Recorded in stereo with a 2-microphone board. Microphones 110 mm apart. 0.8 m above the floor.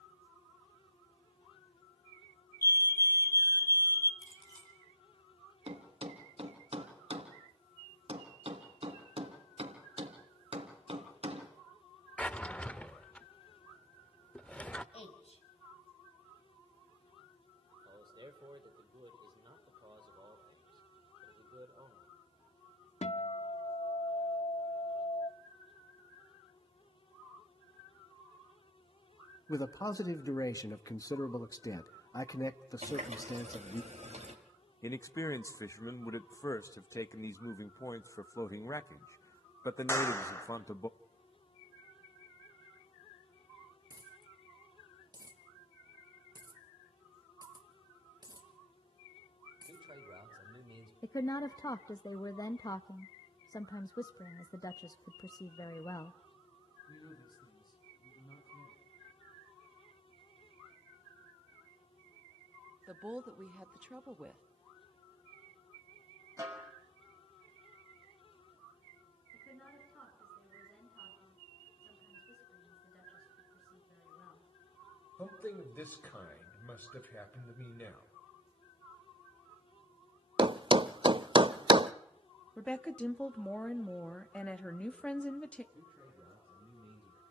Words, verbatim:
Therefore, that the good is not the cause of all things, but of the good only. With a positive duration of considerable extent, I connect the circumstance of weakness. Inexperienced fishermen would at first have taken these moving points for floating wreckage, but the natives of Fontabo... They could not have talked as they were then talking, sometimes whispering as the Duchess could perceive very well. We know these things. We do not know. The bull that we had the trouble with. They could not have talked as they were then talking, sometimes whispering as the Duchess could perceive very well. Something of this kind must have happened to me now. Rebecca dimpled more and more, and at her new friend's invitation...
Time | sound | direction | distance
2.6 | a fire alarm | 25° left (ahead or behind) | 1.4 m
4.2 | a clink | 35° right (ahead or behind) | 4 m
5.7 | a thud | 60° right (ahead or behind) | 3 m
12.2 | a drawer | 10° left (ahead or behind) | 0.7 m
14.9 | a woman speaking | 70° left (ahead or behind) | 5 m
17.7 | a man speaking | 40° right (ahead or behind) | 3 m
23.0 | a guitar | 65° left (ahead or behind) | 0.7 m
29.5 | a man speaking | 30° left (ahead or behind) | 1.0 m
32.8 | a running tap | 75° right (ahead or behind) | 3.5 m
34.8 | a man speaking | 30° left (ahead or behind) | 0.8 m
39.9 | a clap | 25° left (ahead or behind) | 4 m
43.9 | a dropped coin | 40° right (ahead or behind) | 3 m
49.7 | a man speaking | 50° right (ahead or behind) | 4 m
51.0 | a woman speaking | 35° left (ahead or behind) | 0.8 m
56.9 | a man speaking | 40° left (ahead or behind) | 8.5 m
62.9 | a woman speaking | 10° right (ahead or behind) | 1.0 m
66.4 | a snare drum | 25° right (ahead or behind) | 6 m
69.3 | a woman speaking | 5° left (ahead or behind) | 8.5 m
75.2 | a man speaking | 15° left (ahead or behind) | 3.5 m
80.4 | a thud | 45° right (ahead or behind) | 0.6 m
82.6 | a woman speaking | 10° left (ahead or behind) | 1.6 m
85.7 | a man speaking | 10° right (ahead or behind) | 9 m